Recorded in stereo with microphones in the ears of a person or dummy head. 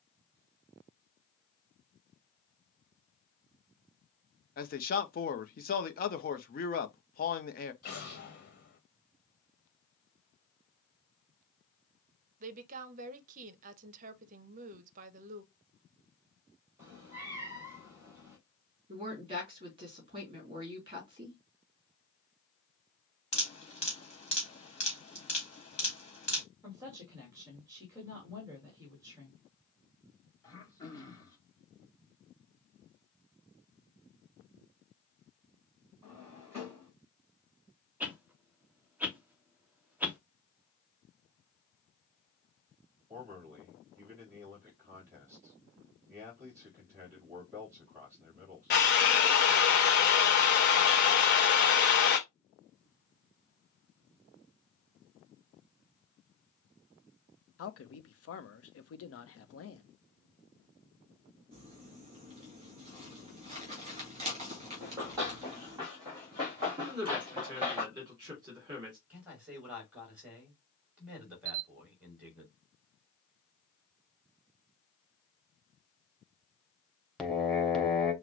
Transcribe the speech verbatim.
As they shot forward, he saw the other horse rear up, pawing the air. They became very keen at interpreting moods by the look. You weren't vexed with disappointment, were you, Patsy? From such a connection, she could not wonder that he would shrink. Formerly, even in the Olympic contests, the athletes who contended wore belts across their middles. How could we be farmers if we did not have land? The rest returned from that little trip to the hermits. Can't I say what I've got to say? Demanded the fat boy, indignant.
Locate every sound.
4.6 s a man speaking: 40° left (ahead or behind), 0.7 m
7.8 s an explosion: 50° left (ahead or behind), 1.2 m
12.4 s a woman speaking: 45° right (ahead or behind), 0.5 m
16.8 s a cat meowing: 15° right (ahead or behind), 3 m
18.9 s a woman speaking: 30° right (ahead or behind), 3 m
23.3 s dripping: 30° left (ahead or behind), 1.4 m
26.6 s a woman speaking: 20° right (ahead or behind), 1.9 m
30.4 s throat clearing: 25° left (ahead or behind), 1.6 m
36.0 s a drawer: 20° right (ahead or behind), 3.5 m
38.0 s a whoosh: 10° right (ahead or behind), 0.6 m
43.1 s a man speaking: 15° right (ahead or behind), 3.5 m
48.7 s a drill: 50° left (ahead or behind), 0.7 m
57.6 s a man speaking: 65° left (ahead or behind), 0.8 m
61.5 s crumpling: 35° right (ahead or behind), 3 m
64.8 s running footsteps: 15° right (ahead or behind), 1.9 m; by 67.8 s 30° right (ahead or behind), 3.5 m
66.8 s a man speaking: 25° right (ahead or behind), 3 m
69.1 s a man speaking: 5° right (ahead or behind), 3 m
71.5 s a camera shutter: 40° right (ahead or behind), 0.7 m
77.2 s singing: 5° left (ahead or behind), 1.0 m